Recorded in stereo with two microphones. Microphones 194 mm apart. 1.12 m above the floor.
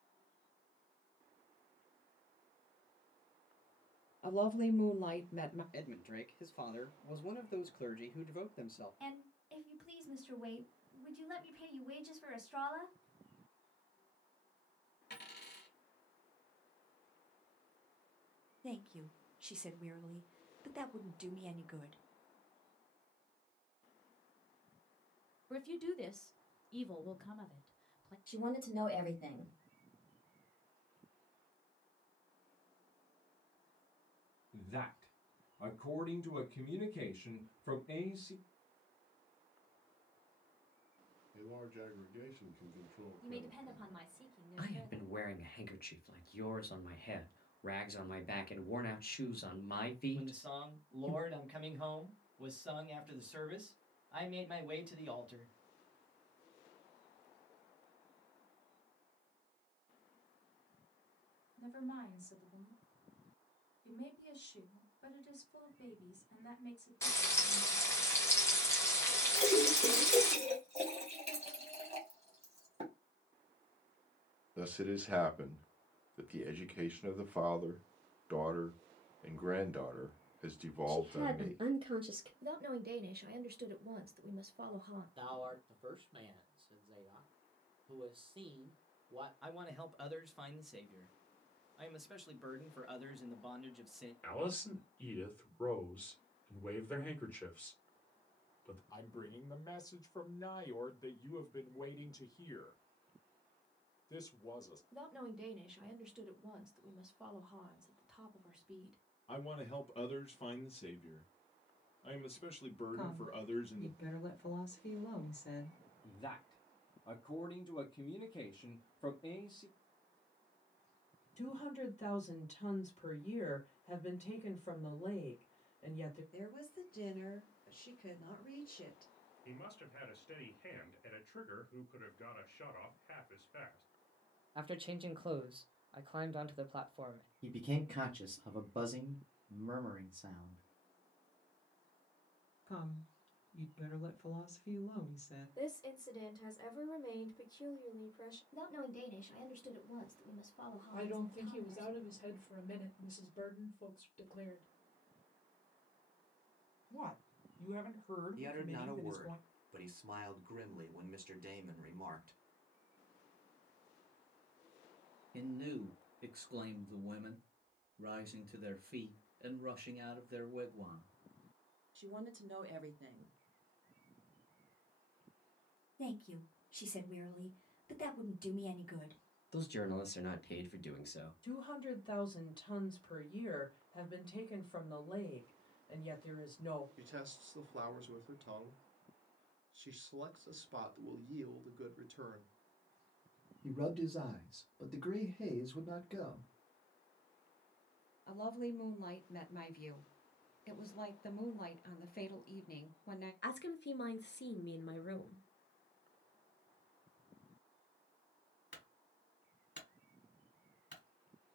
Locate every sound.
4.2 s a woman speaking: 45° left (ahead or behind), 0.6 m
5.7 s a man speaking: 50° left (ahead or behind), 0.5 m
9.0 s a woman speaking: 5° right (ahead or behind), 1.3 m
15.1 s a dropped coin: 55° left (ahead or behind), 1.2 m
18.6 s a woman speaking: 5° right (ahead or behind), 0.5 m
25.5 s a woman speaking: 5° left (ahead or behind), 0.7 m
28.3 s a woman speaking: 50° left (ahead or behind), 1.3 m
34.5 s a man speaking: 55° left (ahead or behind), 1.5 m
41.3 s a man speaking: 60° right (ahead or behind), 1.0 m
43.2 s a woman speaking: 5° right (ahead or behind), 1.0 m
44.6 s a man speaking: 55° left (ahead or behind), 0.9 m
50.1 s a man speaking: 5° right (ahead or behind), 1.3 m
61.6 s a woman speaking: 65° left (ahead or behind), 1.4 m
67.0 s frying: 15° left (ahead or behind), 0.8 m
69.3 s a splash: 35° right (ahead or behind), 1.1 m
74.6 s a man speaking: 10° right (ahead or behind), 0.8 m
80.9 s a woman speaking: 25° right (ahead or behind), 0.5 m
82.4 s a woman speaking: 55° right (ahead or behind), 0.7 m
85.2 s a man speaking: 25° right (ahead or behind), 0.7 m
89.4 s a man speaking: centre (ahead or behind), 0.7 m
94.2 s a man speaking: 10° left (ahead or behind), 1.2 m
98.9 s a man speaking: 20° left (ahead or behind), 0.7 m
104.9 s a woman speaking: 5° right (ahead or behind), 1.1 m
109.3 s a man speaking: 30° left (ahead or behind), 0.7 m
112.9 s a woman speaking: 65° left (ahead or behind), 1.2 m
116.0 s a man speaking: 25° left (ahead or behind), 0.7 m
121.4 s a woman speaking: 35° left (ahead or behind), 1.2 m
126.3 s a woman speaking: 50° left (ahead or behind), 1.2 m
129.4 s a man speaking: 60° left (ahead or behind), 1.1 m
134.6 s a man speaking: 25° right (ahead or behind), 0.5 m
137.4 s a man speaking: 30° right (ahead or behind), 0.6 m
142.7 s a woman speaking: 35° left (ahead or behind), 1.0 m
145.6 s a woman speaking: 20° left (ahead or behind), 0.9 m
148.5 s a woman speaking: 40° left (ahead or behind), 1.1 m
150.9 s a woman speaking: 35° left (ahead or behind), 0.9 m
156.9 s a woman speaking: 40° left (ahead or behind), 1.1 m
158.4 s a man speaking: 50° right (ahead or behind), 0.9 m
165.3 s a man speaking: 50° right (ahead or behind), 0.7 m
171.9 s a woman speaking: 90° right, 0.6 m
176.0 s a woman speaking: 45° left (ahead or behind), 1.0 m
179.5 s a man speaking: 60° left (ahead or behind), 0.8 m
181.4 s a woman speaking: 25° left (ahead or behind), 1.3 m
187.0 s a man speaking: 80° right, 0.6 m
193.6 s a man speaking: 5° left (ahead or behind), 0.9 m
198.3 s a woman speaking: 50° left (ahead or behind), 0.6 m
203.4 s a woman speaking: 65° left (ahead or behind), 0.6 m
208.7 s a clunk: 70° left (ahead or behind), 1.6 m